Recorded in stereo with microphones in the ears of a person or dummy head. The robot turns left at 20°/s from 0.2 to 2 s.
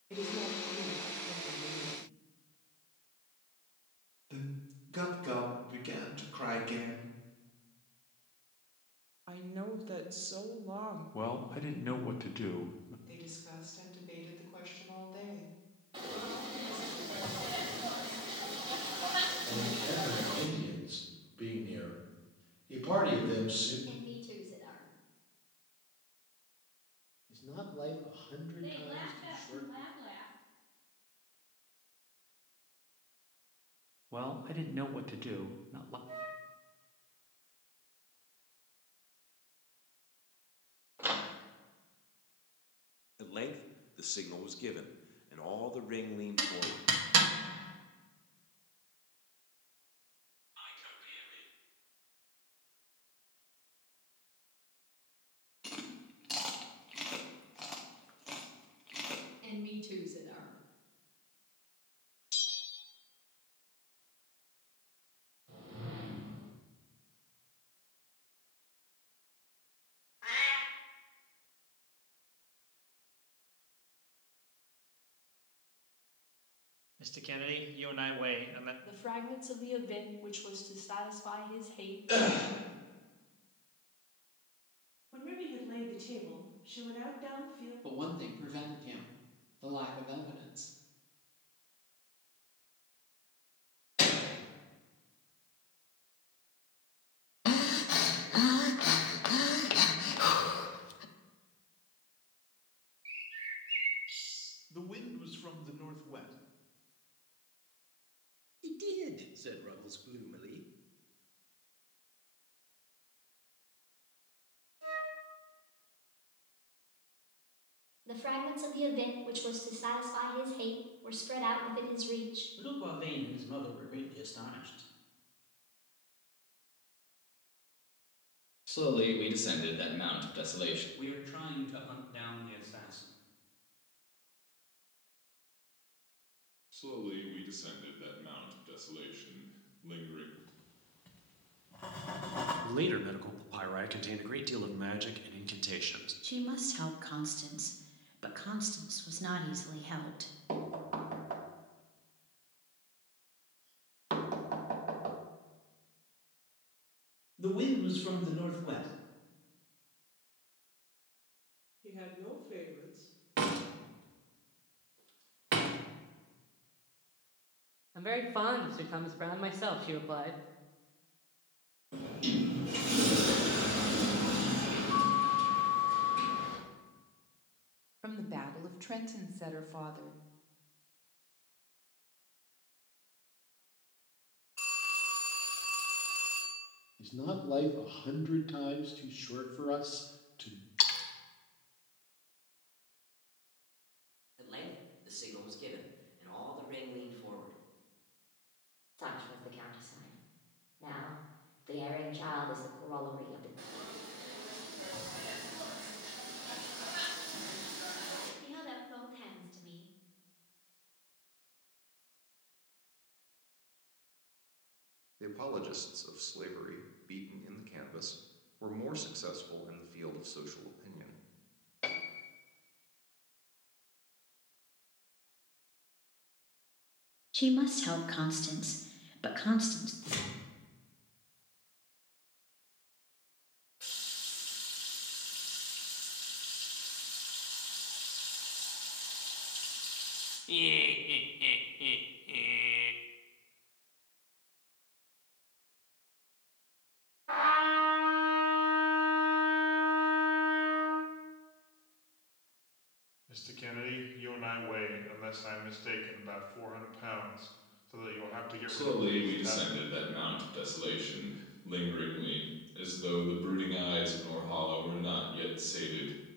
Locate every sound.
0.1 s a woman speaking: 170° right, 1.0 m; by 2.0 s 150° left, 1.0 m
4.3 s a man speaking: 35° right (ahead or behind), 2 m
9.3 s a woman speaking: 35° right (ahead or behind), 0.6 m
11.1 s a man speaking: 15° left (ahead or behind), 0.7 m
13.1 s a woman speaking: 20° left (ahead or behind), 3 m
15.9 s frying: 20° right (ahead or behind), 0.9 m
19.5 s a man speaking: 10° right (ahead or behind), 2.5 m
23.9 s a woman speaking: 20° left (ahead or behind), 2 m
27.3 s a man speaking: 10° left (ahead or behind), 1.5 m
28.6 s a woman speaking: 35° right (ahead or behind), 2 m
34.1 s a man speaking: 20° right (ahead or behind), 0.6 m
36.1 s a flute: 45° right (ahead or behind), 1.2 m
41.0 s a microwave: 10° right (ahead or behind), 0.7 m
43.2 s a man speaking: 55° left (ahead or behind), 0.6 m
46.4 s a zipper: 85° right, 0.8 m
50.6 s whispering: 60° right (ahead or behind), 1.7 m
55.6 s chewing: centre (ahead or behind), 0.7 m
59.4 s a woman speaking: 55° right (ahead or behind), 1.8 m
62.3 s a bell: 50° left (ahead or behind), 0.5 m
65.5 s a whoosh: 65° right (ahead or behind), 1.3 m
70.2 s a cat meowing: 50° left (ahead or behind), 1.7 m
77.0 s a man speaking: 75° right (ahead or behind), 0.6 m
78.8 s a woman speaking: 35° left (ahead or behind), 1.0 m
82.1 s a gasp: 30° left (ahead or behind), 2.5 m
85.1 s a woman speaking: centre (ahead or behind), 2 m
87.8 s a woman speaking: 30° right (ahead or behind), 1.8 m
94.0 s a gunshot: 40° left (ahead or behind), 1.1 m
97.5 s breathing: 75° left (ahead or behind), 0.6 m
103.0 s a bird: 30° right (ahead or behind), 1.1 m
104.7 s a man speaking: centre (ahead or behind), 1.2 m
108.6 s a man speaking: 55° right (ahead or behind), 0.7 m
114.8 s a flute: 80° right, 1.9 m
118.1 s a woman speaking: 55° right (ahead or behind), 1.1 m
122.6 s a man speaking: 25° left (ahead or behind), 1.9 m
128.7 s a man speaking: 40° left (ahead or behind), 1.0 m
130.9 s a man speaking: 30° left (ahead or behind), 1.9 m
136.7 s a man speaking: 45° right (ahead or behind), 1.2 m
140.4 s writing: 10° left (ahead or behind), 0.8 m
142.6 s a man speaking: 65° right (ahead or behind), 0.6 m
146.2 s a woman speaking: 60° right (ahead or behind), 0.8 m
150.5 s knocking: 40° right (ahead or behind), 0.6 m
157.4 s a man speaking: 30° left (ahead or behind), 1.8 m
161.8 s a woman speaking: 45° right (ahead or behind), 3.5 m
163.4 s a door slam: 60° right (ahead or behind), 0.7 m
167.9 s a man speaking: 20° right (ahead or behind), 0.7 m
171.9 s a sliding door: 40° right (ahead or behind), 1.7 m
178.0 s a woman speaking: 20° right (ahead or behind), 0.6 m
184.6 s a phone ringing: 15° left (ahead or behind), 3 m
187.0 s a man speaking: 35° left (ahead or behind), 0.6 m
190.8 s a splash: 50° left (ahead or behind), 0.6 m
194.4 s a man speaking: 65° right (ahead or behind), 2.0 m
199.0 s a woman speaking: 20° left (ahead or behind), 2.5 m
203.6 s frying: 65° right (ahead or behind), 1.3 m
208.4 s a woman speaking: centre (ahead or behind), 3 m
215.2 s a man speaking: 70° right (ahead or behind), 0.8 m
221.8 s a piano: 10° left (ahead or behind), 0.5 m
227.3 s a woman speaking: 5° left (ahead or behind), 0.7 m
230.0 s tearing paper: 40° left (ahead or behind), 1.4 m
233.8 s a running tap: 5° left (ahead or behind), 1.2 m
240.5 s laughter: 65° left (ahead or behind), 0.6 m
247.3 s a trumpet: 55° right (ahead or behind), 2.5 m
253.3 s a man speaking: 10° left (ahead or behind), 1.2 m
258.7 s a man speaking: 30° right (ahead or behind), 2 m